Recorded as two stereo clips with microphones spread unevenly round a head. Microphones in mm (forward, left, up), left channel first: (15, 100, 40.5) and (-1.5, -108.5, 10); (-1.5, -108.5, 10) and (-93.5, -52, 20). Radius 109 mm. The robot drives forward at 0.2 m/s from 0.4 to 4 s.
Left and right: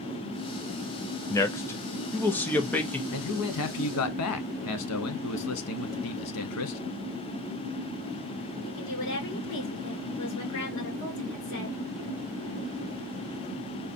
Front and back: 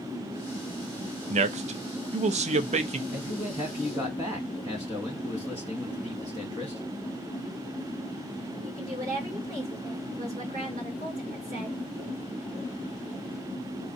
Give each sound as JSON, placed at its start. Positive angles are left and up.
{"t": 1.3, "sound": "a man speaking", "azimuth_deg": 160, "distance_m": 0.5}
{"t": 3.1, "sound": "a man speaking", "azimuth_deg": 65, "distance_m": 1.0}
{"t": 8.6, "sound": "a woman speaking", "azimuth_deg": 100, "distance_m": 3.0}